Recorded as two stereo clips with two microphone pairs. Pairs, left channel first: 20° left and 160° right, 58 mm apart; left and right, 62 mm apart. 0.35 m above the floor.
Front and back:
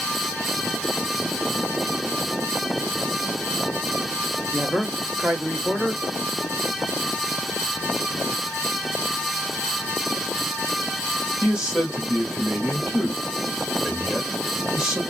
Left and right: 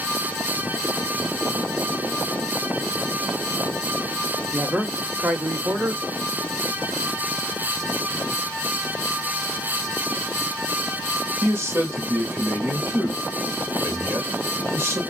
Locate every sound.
4.5 s a man speaking: 95° right, 0.9 m
11.4 s a man speaking: 100° right, 1.3 m